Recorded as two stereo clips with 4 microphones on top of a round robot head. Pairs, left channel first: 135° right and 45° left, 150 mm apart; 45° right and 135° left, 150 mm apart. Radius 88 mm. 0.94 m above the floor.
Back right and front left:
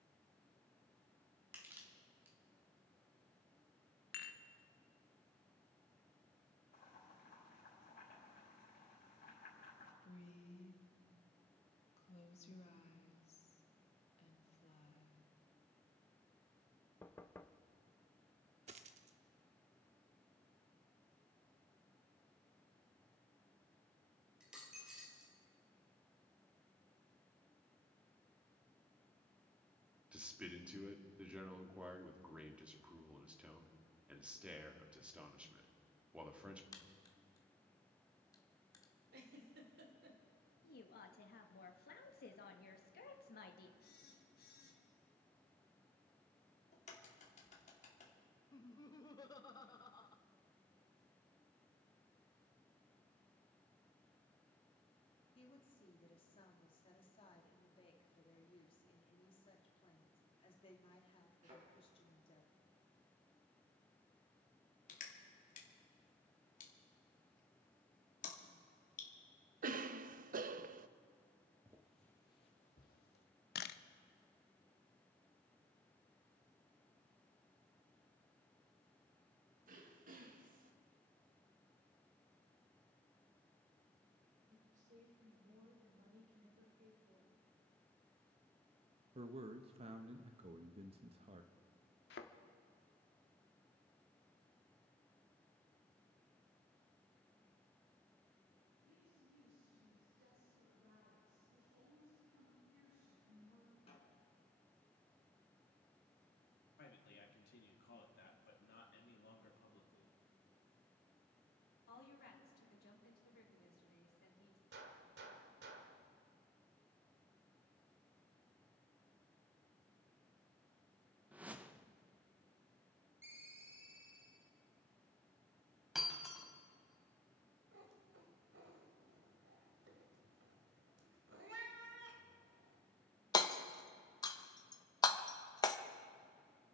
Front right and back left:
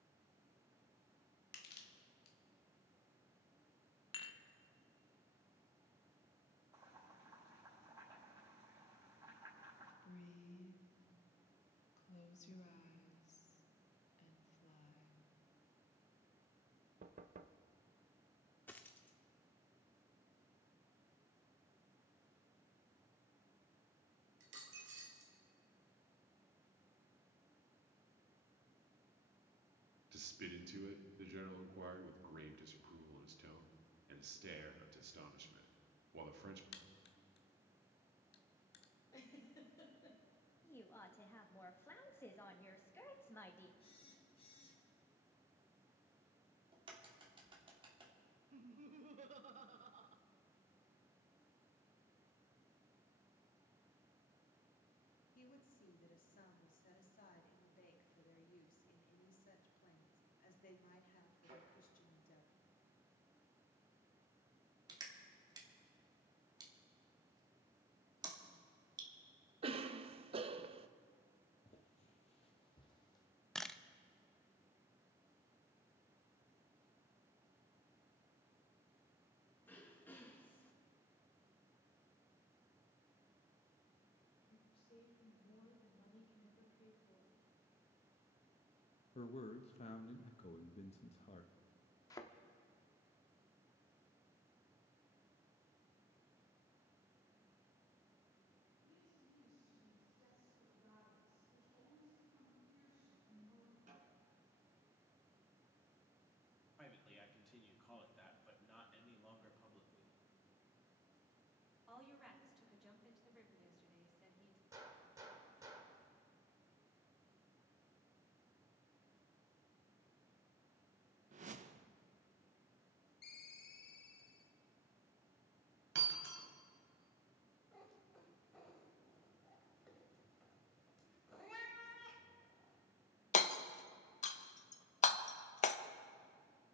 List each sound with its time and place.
1.5 s crushing: 30° right, 1.8 m
4.1 s dishes clattering: 105° right, 0.9 m
6.7 s boiling: 160° right, 5.5 m
10.0 s a woman speaking: 85° right, 1.5 m
17.0 s knocking: 155° left, 0.8 m
18.7 s a dropped coin: 25° left, 0.5 m
24.4 s a dropped coin: 130° left, 3 m
30.1 s a man speaking: 130° left, 1.7 m
36.7 s a crack: 65° right, 1.0 m
39.1 s a giggle: 25° left, 1.9 m
40.6 s a woman speaking: 125° right, 1.3 m
43.8 s a phone buzzing: 100° right, 3 m
46.7 s a crack: 170° right, 2.5 m
48.5 s laughter: 165° left, 1.0 m
55.4 s a woman speaking: 75° right, 2 m
61.4 s a thud: 90° left, 6 m
64.9 s crushing: 165° right, 2 m
69.6 s a cough: 80° left, 0.7 m
71.7 s footsteps: 15° right, 1.1 m; by 73.2 s 110° right, 1.9 m
73.5 s a camera shutter: 135° right, 0.7 m
79.7 s throat clearing: 30° left, 1.4 m
84.5 s a woman speaking: 5° left, 3.5 m
89.2 s a man speaking: straight ahead, 0.8 m
92.1 s a thud: 115° right, 1.0 m
98.8 s a woman speaking: 60° left, 7.5 m
103.9 s a snare drum: 175° left, 3.5 m
106.8 s a man speaking: 135° right, 1.8 m
111.9 s a woman speaking: 140° right, 3 m
114.7 s a gunshot: 60° left, 1.5 m
121.3 s a whoosh: 125° left, 0.8 m
123.2 s a ringtone: 30° right, 1.5 m
126.0 s breaking glass: 135° left, 2.5 m
127.7 s a cat meowing: 40° left, 2 m
133.3 s hammering: 75° right, 0.9 m